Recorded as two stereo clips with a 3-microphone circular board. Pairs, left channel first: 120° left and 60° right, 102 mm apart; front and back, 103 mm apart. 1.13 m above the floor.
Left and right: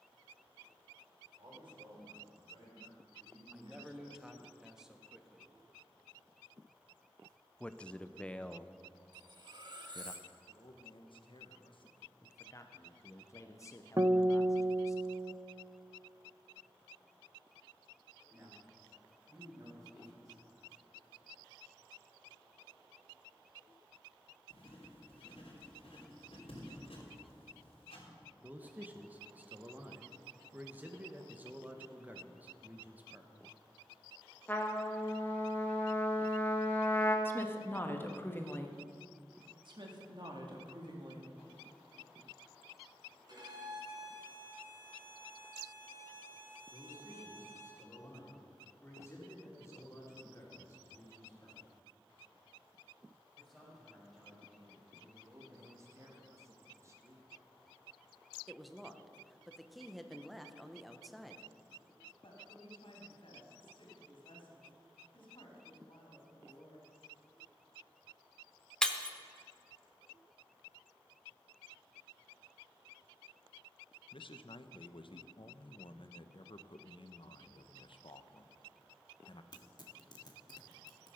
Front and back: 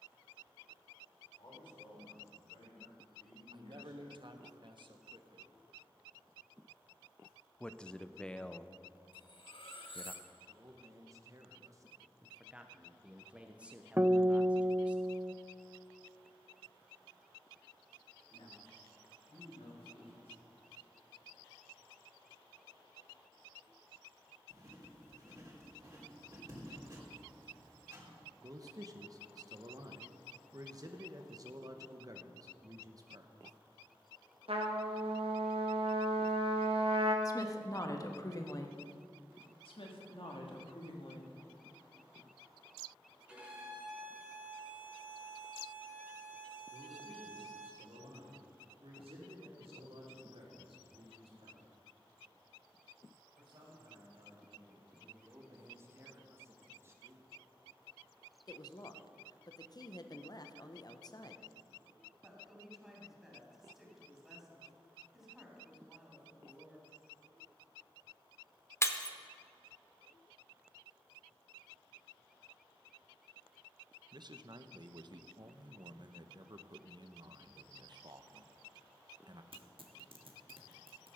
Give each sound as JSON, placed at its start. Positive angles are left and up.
{"t": 1.4, "sound": "a man speaking", "azimuth_deg": -30, "distance_m": 4.0}
{"t": 3.5, "sound": "a man speaking", "azimuth_deg": -145, "distance_m": 1.2}
{"t": 7.6, "sound": "a man speaking", "azimuth_deg": 60, "distance_m": 0.5}
{"t": 9.1, "sound": "cutlery clinking", "azimuth_deg": -20, "distance_m": 1.2}
{"t": 10.5, "sound": "a man speaking", "azimuth_deg": 130, "distance_m": 1.3}
{"t": 12.2, "sound": "a man speaking", "azimuth_deg": 110, "distance_m": 0.8}
{"t": 14.0, "sound": "a guitar", "azimuth_deg": -110, "distance_m": 0.5}
{"t": 18.3, "sound": "a man speaking", "azimuth_deg": -5, "distance_m": 5.5}
{"t": 24.5, "sound": "writing", "azimuth_deg": 125, "distance_m": 3.5}
{"t": 28.4, "sound": "a man speaking", "azimuth_deg": -130, "distance_m": 1.0}
{"t": 34.5, "sound": "a trumpet", "azimuth_deg": -170, "distance_m": 1.5}
{"t": 37.2, "sound": "a woman speaking", "azimuth_deg": 50, "distance_m": 1.1}
{"t": 39.6, "sound": "a woman speaking", "azimuth_deg": -25, "distance_m": 2.0}
{"t": 43.3, "sound": "a violin", "azimuth_deg": -100, "distance_m": 3.5}
{"t": 46.7, "sound": "a man speaking", "azimuth_deg": 180, "distance_m": 3.5}
{"t": 53.4, "sound": "a man speaking", "azimuth_deg": -150, "distance_m": 5.0}
{"t": 55.2, "sound": "a man speaking", "azimuth_deg": -115, "distance_m": 1.6}
{"t": 58.5, "sound": "a woman speaking", "azimuth_deg": 30, "distance_m": 0.9}
{"t": 62.2, "sound": "a woman speaking", "azimuth_deg": 95, "distance_m": 3.0}
{"t": 68.8, "sound": "breaking glass", "azimuth_deg": 40, "distance_m": 0.8}
{"t": 74.1, "sound": "a man speaking", "azimuth_deg": 140, "distance_m": 0.7}
{"t": 79.5, "sound": "tearing paper", "azimuth_deg": 160, "distance_m": 1.4}